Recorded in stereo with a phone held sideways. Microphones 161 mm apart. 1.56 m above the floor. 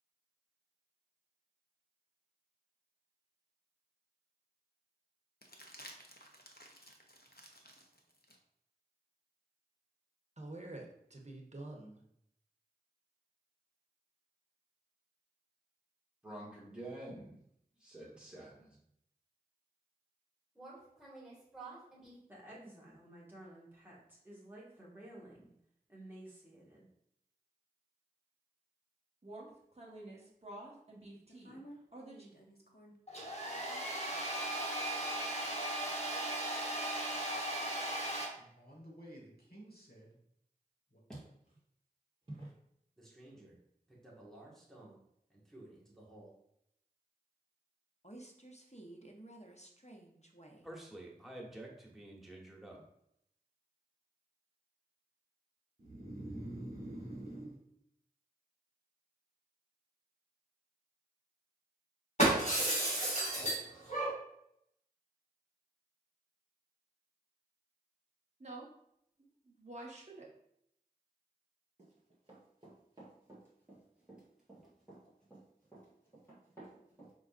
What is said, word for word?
Aware it to be done. Drunk again, said Sadness. Warmth, cleanliness, broth, and beef. The exile, my darling pet, is like the railing, emaciated. Warmth, cleanliness, broth, and beef tea are the G- his corn. On the way, the king said, "What?" The stranger picked up a large stone and threw it into the hole. Oysters feed in rather a strange way. Personally, I object to being gingered up. No. Why should it?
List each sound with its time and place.
5.4 s crumpling: 75° left (ahead or behind), 0.6 m
10.4 s a man speaking: 45° right (ahead or behind), 0.8 m
16.2 s a man speaking: 5° right (ahead or behind), 2.0 m
20.6 s a woman speaking: 5° right (ahead or behind), 2.5 m
22.3 s a woman speaking: 15° right (ahead or behind), 1.6 m
29.2 s a woman speaking: 40° right (ahead or behind), 1.2 m
31.3 s a woman speaking: 80° left, 1.0 m
33.1 s a hair dryer: 45° left (ahead or behind), 0.9 m
38.4 s a man speaking: 75° left (ahead or behind), 1.3 m
41.1 s footsteps: 5° left (ahead or behind), 1.6 m; by 42.5 s 40° right (ahead or behind), 2 m
43.0 s a man speaking: 5° left (ahead or behind), 1.5 m
48.0 s a woman speaking: 45° left (ahead or behind), 0.7 m
50.6 s a man speaking: centre (ahead or behind), 1.0 m
55.8 s snoring: 65° right (ahead or behind), 1.7 m
62.2 s breaking glass: 45° left (ahead or behind), 2.5 m
68.4 s a woman speaking: 45° right (ahead or behind), 1.1 m
71.8 s running footsteps: 40° right (ahead or behind), 2.0 m; by 77.1 s 20° left (ahead or behind), 3 m